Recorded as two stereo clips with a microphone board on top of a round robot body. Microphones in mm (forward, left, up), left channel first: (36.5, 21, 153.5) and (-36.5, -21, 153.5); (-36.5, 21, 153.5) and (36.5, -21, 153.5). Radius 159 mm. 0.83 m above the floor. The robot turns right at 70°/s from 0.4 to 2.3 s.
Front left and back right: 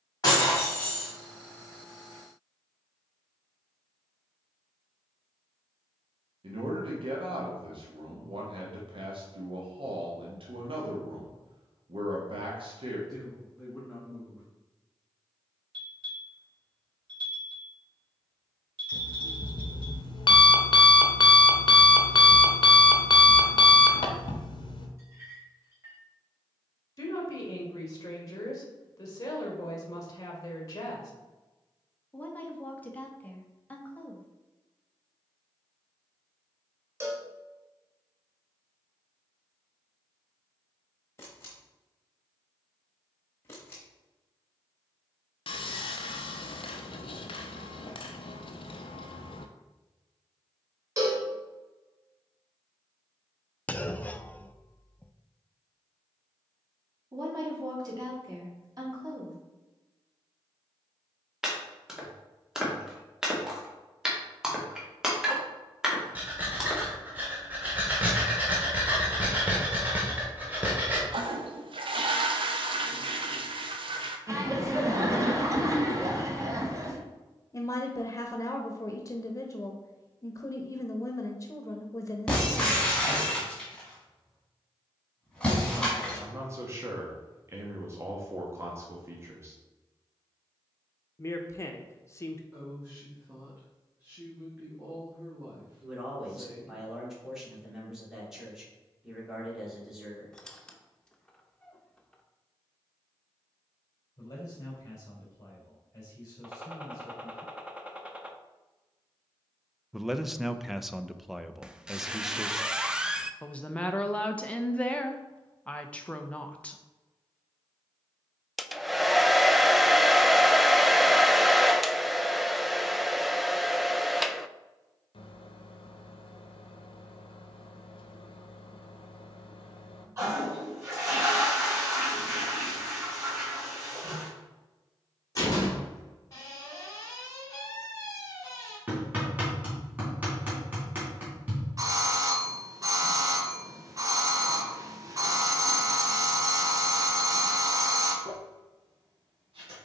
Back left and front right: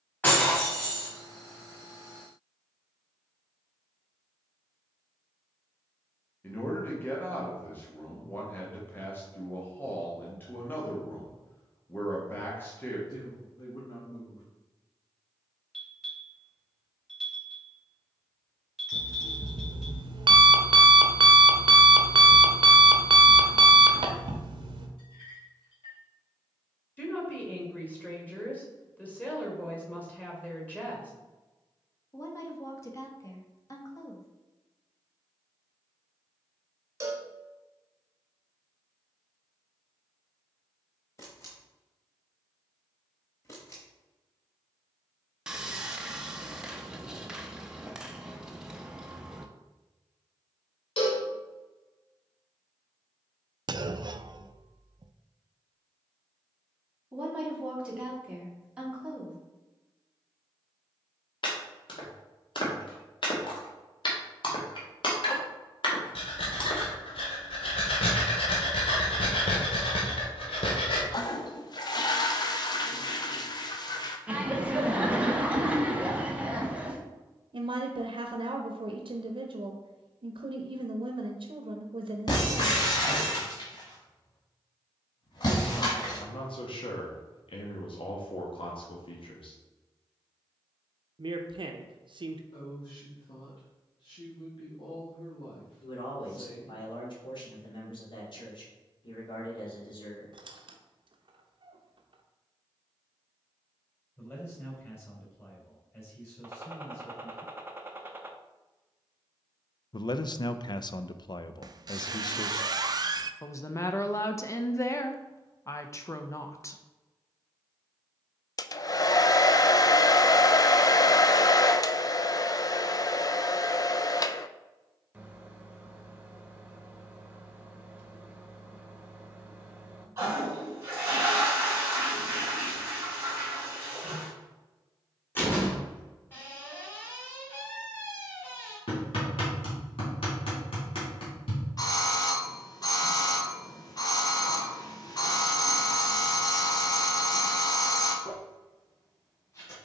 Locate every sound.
0.2 s breaking glass: 75° left, 2.5 m; by 1.1 s 125° left, 2.5 m
6.4 s a man speaking: 145° right, 1.5 m
13.1 s a man speaking: 120° left, 1.9 m
15.7 s a bell: 120° right, 3.5 m
18.9 s an alarm clock: straight ahead, 0.7 m
25.0 s a clink: 155° left, 3 m
27.0 s a woman speaking: 80° left, 2 m
32.1 s a woman speaking: 100° left, 1.5 m
37.0 s a cowbell: 90° right, 1.2 m
41.2 s a camera shutter: 90° left, 0.9 m
45.5 s sawing: 50° left, 0.6 m
51.0 s a cowbell: 155° left, 1.9 m
53.7 s a clunk: 40° right, 0.6 m
57.1 s a woman speaking: 110° right, 3 m
61.4 s chopping: 125° left, 1.7 m
66.2 s breathing: 140° left, 1.3 m
71.1 s a toilet flushing: 170° right, 0.6 m
74.3 s laughter: 105° right, 1.7 m
77.5 s a woman speaking: 25° right, 0.8 m
82.3 s breaking glass: 110° left, 1.6 m
86.2 s a man speaking: 150° left, 1.2 m
91.2 s a man speaking: 25° right, 0.7 m
92.5 s a woman speaking: 145° left, 1.8 m
95.8 s a man speaking: 125° left, 2.5 m
100.3 s a squeak: 50° right, 0.8 m
104.2 s a man speaking: 85° left, 3.5 m
106.4 s a gunshot: 80° right, 1.0 m
109.9 s a man speaking: 125° left, 0.6 m
111.6 s a squeak: 70° right, 0.5 m
113.4 s a woman speaking: 105° left, 0.6 m
118.6 s a hair dryer: 120° left, 0.5 m
125.1 s a microwave: 45° left, 1.0 m
130.2 s a toilet flushing: 90° right, 3 m
135.3 s a door slam: 80° left, 2 m
138.9 s hammering: 140° left, 3 m
141.8 s a doorbell: 175° left, 1.3 m
148.2 s crumpling: 155° right, 2.5 m